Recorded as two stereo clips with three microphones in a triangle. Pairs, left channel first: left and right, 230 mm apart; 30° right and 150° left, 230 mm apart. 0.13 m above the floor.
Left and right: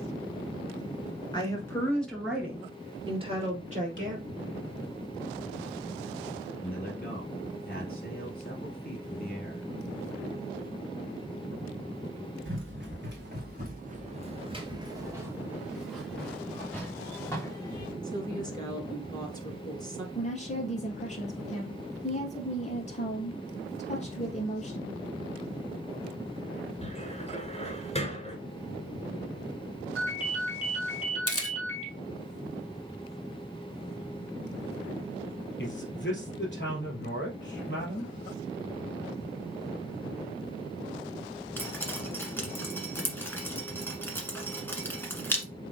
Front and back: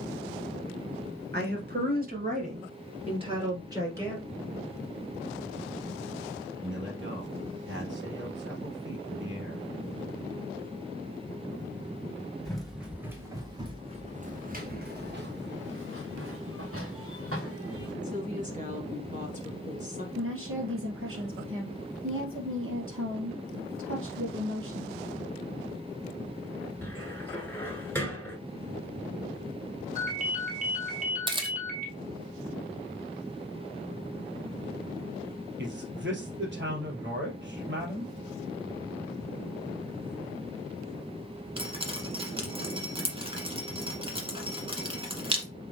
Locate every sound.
1.3 s a woman speaking: 155° left, 1.9 m; by 4.3 s 130° right, 2.5 m
6.6 s a man speaking: 130° left, 3 m
12.4 s running footsteps: 120° right, 1.6 m; by 17.9 s 160° left, 2.5 m
18.0 s a woman speaking: 145° left, 1.8 m
20.1 s a woman speaking: 145° left, 2 m
26.8 s a cupboard door: 45° left, 1.2 m
29.9 s a ringtone: 100° left, 2.5 m
31.3 s a camera shutter: 85° left, 0.8 m
35.6 s a man speaking: 120° left, 2.5 m
41.6 s dripping: 155° left, 1.3 m